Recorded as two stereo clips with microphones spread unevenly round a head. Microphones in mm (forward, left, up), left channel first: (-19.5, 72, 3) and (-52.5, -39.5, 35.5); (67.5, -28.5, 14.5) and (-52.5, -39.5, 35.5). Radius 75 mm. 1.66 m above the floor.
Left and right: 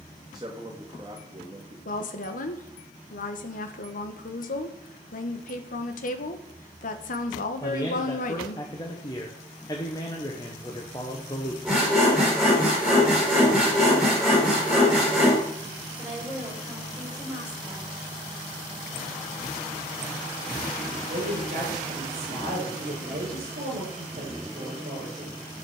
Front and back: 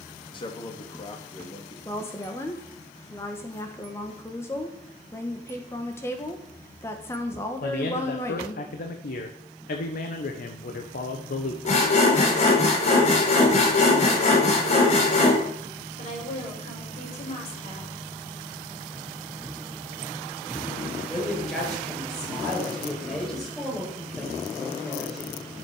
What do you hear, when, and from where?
0.3 s a man speaking: 45° right, 2 m
1.9 s a woman speaking: 80° left, 1.4 m
7.6 s a man speaking: 5° left, 1.2 m
11.7 s sawing: 25° right, 4 m
16.0 s a woman speaking: 30° right, 6 m
21.1 s a woman speaking: 80° right, 8.5 m